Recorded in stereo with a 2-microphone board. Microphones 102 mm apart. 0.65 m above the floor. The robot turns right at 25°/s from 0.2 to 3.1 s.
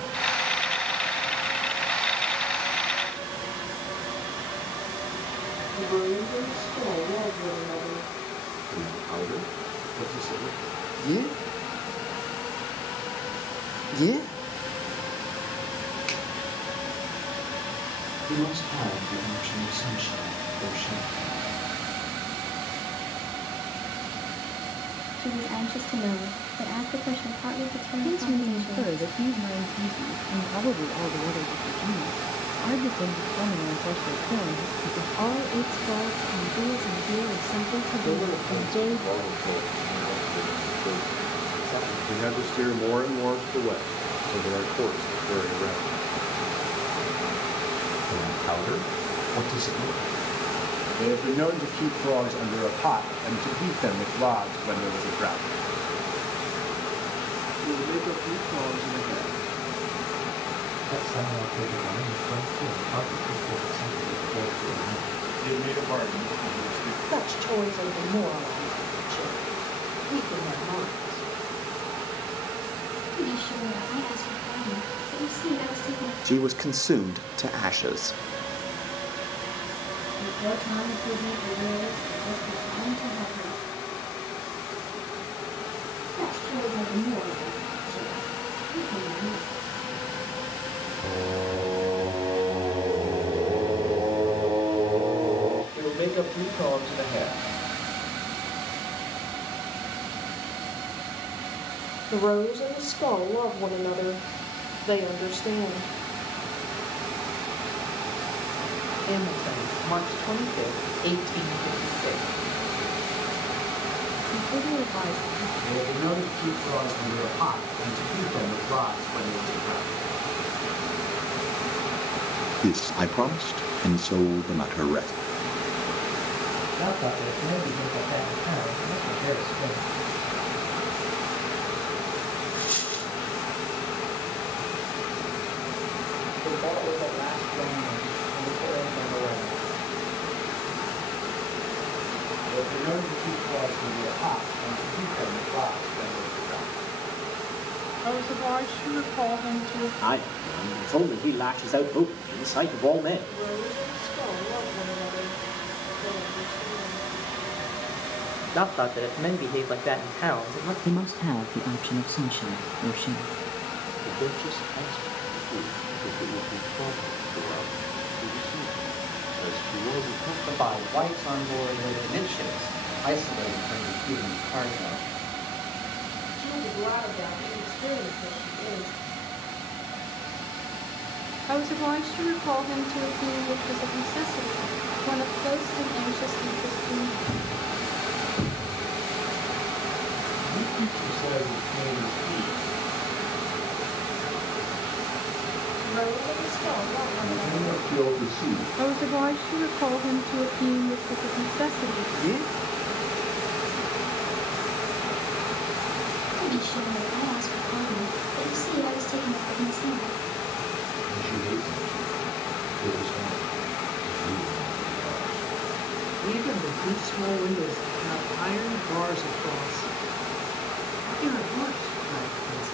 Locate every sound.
5.8 s a woman speaking: 25° right (ahead or behind), 5 m
8.7 s a man speaking: 5° right (ahead or behind), 6.5 m
11.0 s a man speaking: 50° left (ahead or behind), 1.2 m
13.9 s a man speaking: 40° left (ahead or behind), 0.7 m
16.1 s a finger snap: 10° left (ahead or behind), 3.5 m
18.3 s a man speaking: 5° right (ahead or behind), 7 m
25.2 s a woman speaking: 15° right (ahead or behind), 1.2 m
28.0 s a woman speaking: 10° left (ahead or behind), 0.6 m
34.8 s a woman speaking: 25° left (ahead or behind), 0.7 m
38.0 s a man speaking: 55° left (ahead or behind), 2.0 m
42.1 s a man speaking: centre (ahead or behind), 1.1 m
48.1 s a man speaking: 50° left (ahead or behind), 3 m
51.0 s a man speaking: 15° right (ahead or behind), 1.3 m
57.6 s a man speaking: 45° right (ahead or behind), 1.4 m
60.9 s a man speaking: 35° right (ahead or behind), 6 m
65.4 s a man speaking: 25° left (ahead or behind), 3.5 m
67.1 s a woman speaking: 35° right (ahead or behind), 1.4 m
73.1 s a woman speaking: 60° left (ahead or behind), 4.5 m
76.2 s a man speaking: 35° right (ahead or behind), 0.6 m
80.2 s a woman speaking: 35° right (ahead or behind), 6 m
86.2 s a woman speaking: 35° right (ahead or behind), 6.5 m
91.0 s singing: 50° right (ahead or behind), 0.7 m
95.7 s a man speaking: 55° left (ahead or behind), 2.5 m
102.1 s a woman speaking: 75° left (ahead or behind), 1.6 m
109.1 s a woman speaking: 50° left (ahead or behind), 2.5 m
114.3 s a woman speaking: 10° left (ahead or behind), 1.3 m
115.6 s a man speaking: 35° right (ahead or behind), 3.5 m
122.6 s a man speaking: 5° left (ahead or behind), 0.7 m
126.8 s a man speaking: 40° right (ahead or behind), 3.5 m
132.5 s a dropped coin: 20° left (ahead or behind), 1.4 m
136.3 s a man speaking: 60° left (ahead or behind), 3.5 m
142.4 s a man speaking: 15° right (ahead or behind), 5 m
148.0 s a woman speaking: 10° left (ahead or behind), 1.6 m
150.0 s a man speaking: 30° left (ahead or behind), 1.5 m
153.3 s a woman speaking: 50° left (ahead or behind), 2 m
158.6 s a man speaking: 25° left (ahead or behind), 1.2 m
160.8 s a man speaking: 20° left (ahead or behind), 0.5 m
164.1 s a man speaking: 65° left (ahead or behind), 1.1 m
170.4 s a man speaking: 10° right (ahead or behind), 3 m
176.4 s a woman speaking: 75° left (ahead or behind), 3.5 m
181.5 s a woman speaking: centre (ahead or behind), 2 m
187.3 s a thud: 5° right (ahead or behind), 1.5 m
190.4 s a man speaking: 75° left (ahead or behind), 3.5 m
195.8 s a woman speaking: 30° left (ahead or behind), 3.5 m
197.2 s a man speaking: 30° left (ahead or behind), 4.5 m
198.8 s a woman speaking: 15° right (ahead or behind), 1.0 m
202.1 s a man speaking: 20° right (ahead or behind), 1.0 m
206.4 s a woman speaking: 40° left (ahead or behind), 3.5 m
211.1 s a man speaking: centre (ahead or behind), 2.5 m
216.2 s a woman speaking: 10° left (ahead or behind), 1.9 m
221.1 s a woman speaking: 25° left (ahead or behind), 4 m